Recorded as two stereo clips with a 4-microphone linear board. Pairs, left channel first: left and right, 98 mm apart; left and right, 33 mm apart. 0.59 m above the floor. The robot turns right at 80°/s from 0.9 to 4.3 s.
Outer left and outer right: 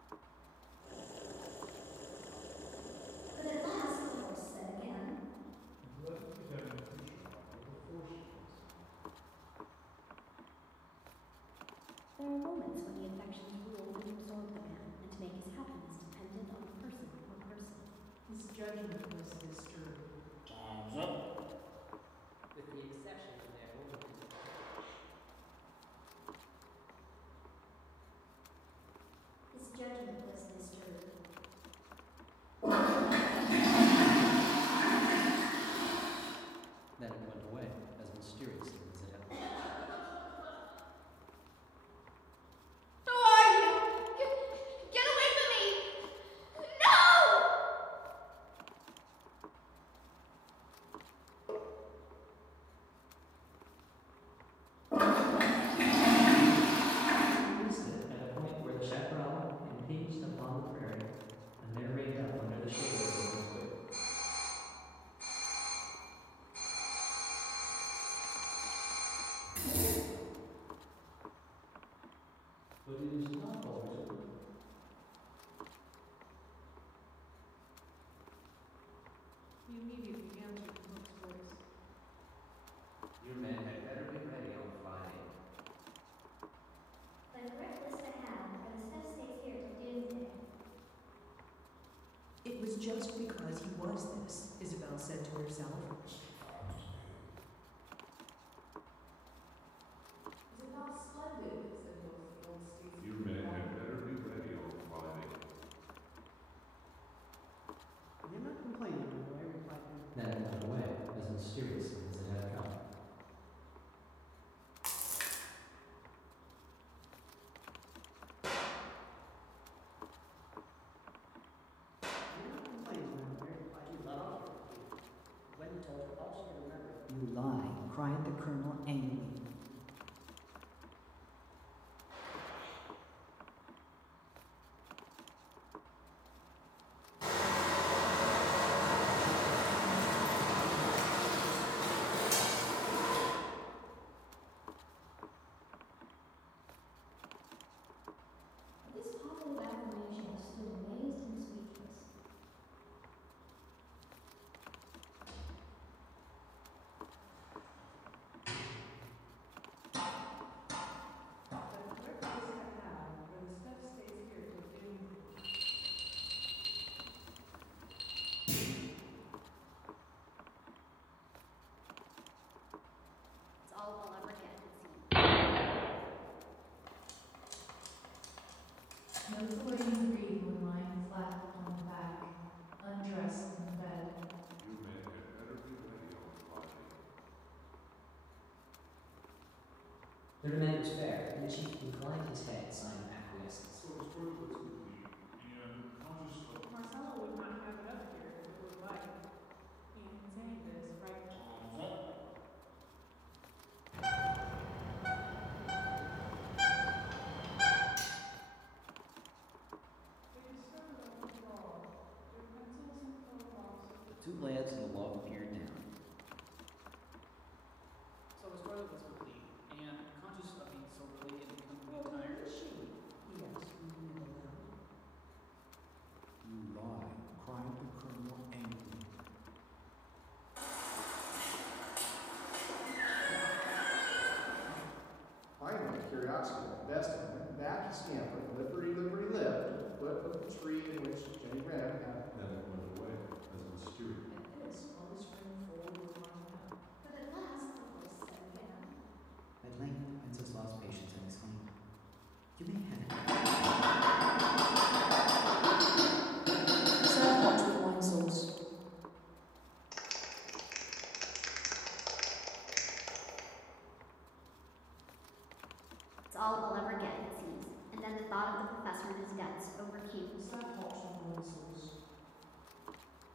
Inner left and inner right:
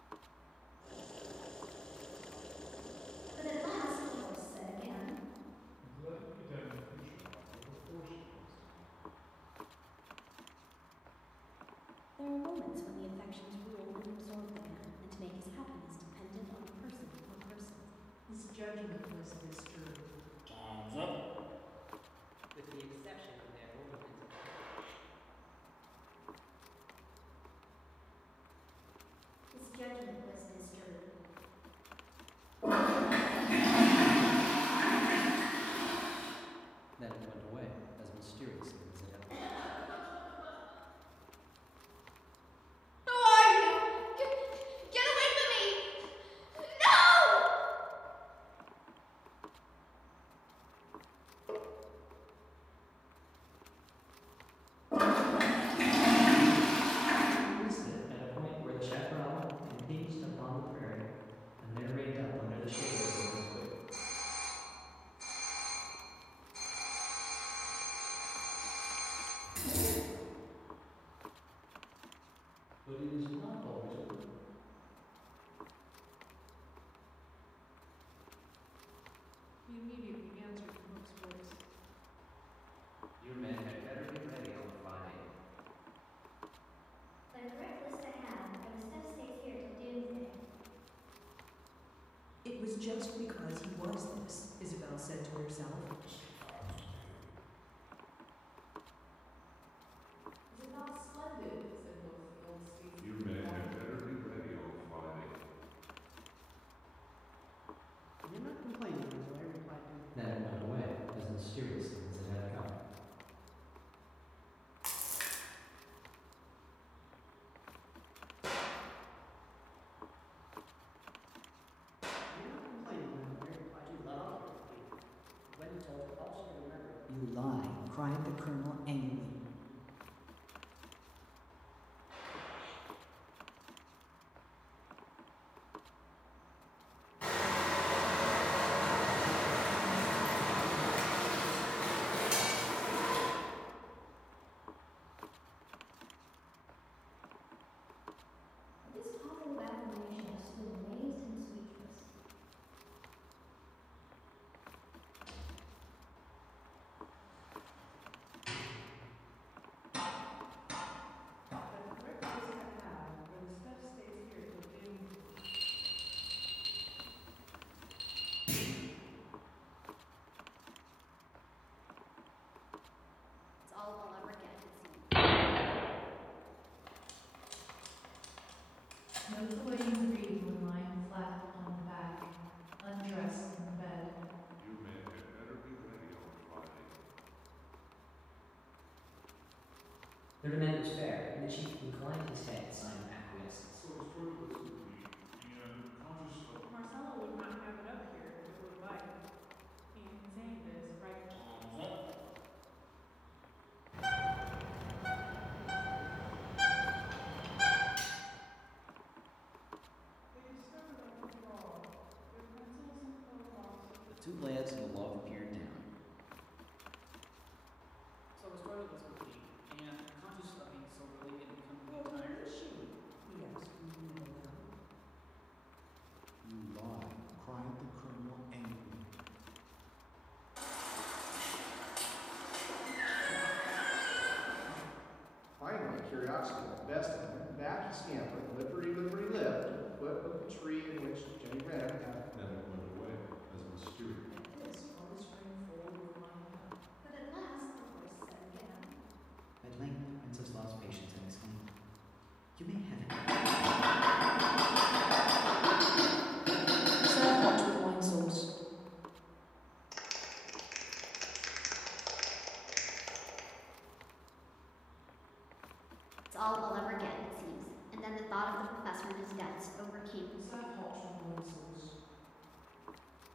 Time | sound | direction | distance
3.4 | a woman speaking | 115° right | 2.5 m
5.8 | a man speaking | 50° right (ahead or behind) | 2.5 m
12.2 | a woman speaking | 15° left (ahead or behind) | 0.9 m
18.3 | a woman speaking | 10° right (ahead or behind) | 1.4 m
20.5 | a man speaking | 10° right (ahead or behind) | 0.8 m
22.6 | a man speaking | 45° right (ahead or behind) | 1.0 m
24.3 | a gunshot | 55° right (ahead or behind) | 0.7 m
29.5 | a woman speaking | 60° left (ahead or behind) | 1.4 m
32.6 | a toilet flushing | 65° left (ahead or behind) | 1.9 m
37.0 | a man speaking | 5° left (ahead or behind) | 0.7 m
39.3 | a cough | 35° left (ahead or behind) | 1.1 m
43.1 | a shout | 15° left (ahead or behind) | 0.6 m
51.5 | tapping | 50° left (ahead or behind) | 0.7 m
54.9 | a toilet flushing | 15° left (ahead or behind) | 1.0 m
57.5 | a man speaking | 20° left (ahead or behind) | 1.1 m
62.7 | a doorbell | 20° left (ahead or behind) | 1.7 m
69.5 | a zipper | 15° right (ahead or behind) | 0.7 m
72.9 | a man speaking | 25° left (ahead or behind) | 1.4 m
79.7 | a woman speaking | 15° left (ahead or behind) | 0.7 m
83.2 | a man speaking | 40° right (ahead or behind) | 1.6 m
87.3 | a woman speaking | 30° right (ahead or behind) | 2 m
92.5 | a woman speaking | centre (ahead or behind) | 0.9 m
96.0 | whispering | 45° right (ahead or behind) | 2.5 m
100.5 | a woman speaking | 45° right (ahead or behind) | 2.0 m
103.0 | a man speaking | 5° right (ahead or behind) | 0.9 m
108.2 | a man speaking | 25° left (ahead or behind) | 0.6 m
110.1 | a man speaking | 30° right (ahead or behind) | 1.1 m
114.8 | a splash | 5° right (ahead or behind) | 0.6 m
118.4 | a gunshot | centre (ahead or behind) | 0.5 m
122.3 | a man speaking | 25° right (ahead or behind) | 1.1 m
123.9 | a man speaking | 5° left (ahead or behind) | 1.1 m
127.1 | a man speaking | 15° left (ahead or behind) | 0.6 m
132.1 | a gunshot | 35° right (ahead or behind) | 2.5 m
137.2 | crushing | 55° left (ahead or behind) | 1.8 m
142.3 | dishes clattering | 35° right (ahead or behind) | 0.9 m
148.8 | a woman speaking | 60° right (ahead or behind) | 2.5 m
155.3 | a rattle | 25° left (ahead or behind) | 0.9 m
159.9 | tapping | 45° right (ahead or behind) | 1.3 m
161.7 | a woman speaking | 25° left (ahead or behind) | 0.9 m
165.3 | a rattle | 5° right (ahead or behind) | 0.8 m
168.5 | a clunk | 55° left (ahead or behind) | 2.5 m
173.7 | a woman speaking | 5° right (ahead or behind) | 0.8 m
175.1 | a gunshot | 10° right (ahead or behind) | 0.5 m
176.9 | cutlery clinking | 35° left (ahead or behind) | 0.6 m
179.3 | a woman speaking | 45° left (ahead or behind) | 2.5 m
184.6 | a man speaking | 45° right (ahead or behind) | 0.8 m
190.4 | a man speaking | 50° left (ahead or behind) | 2 m
193.8 | a man speaking | 15° left (ahead or behind) | 1.4 m
196.7 | a woman speaking | 40° right (ahead or behind) | 1.1 m
201.3 | a man speaking | 25° right (ahead or behind) | 1.3 m
203.9 | a bird | centre (ahead or behind) | 1.2 m
208.0 | cutlery clinking | 35° left (ahead or behind) | 0.9 m
210.3 | a woman speaking | 50° right (ahead or behind) | 1.3 m
214.1 | a man speaking | 15° right (ahead or behind) | 0.6 m
218.4 | a man speaking | 5° left (ahead or behind) | 1.0 m
221.9 | a woman speaking | 5° right (ahead or behind) | 1.3 m
226.4 | a man speaking | 20° right (ahead or behind) | 0.6 m
230.6 | a baby crying | 20° left (ahead or behind) | 0.9 m
235.6 | a man speaking | 40° left (ahead or behind) | 1.1 m
242.3 | a man speaking | 30° right (ahead or behind) | 0.9 m
244.3 | a woman speaking | 5° left (ahead or behind) | 2.0 m
247.0 | a woman speaking | 40° left (ahead or behind) | 1.6 m
249.6 | a man speaking | 30° right (ahead or behind) | 0.9 m
253.1 | hammering | 65° left (ahead or behind) | 2.5 m
257.1 | a woman speaking | 35° right (ahead or behind) | 0.7 m
259.9 | a clap | 5° left (ahead or behind) | 0.7 m
266.3 | a woman speaking | 20° left (ahead or behind) | 0.8 m
270.4 | a woman speaking | 55° left (ahead or behind) | 2.0 m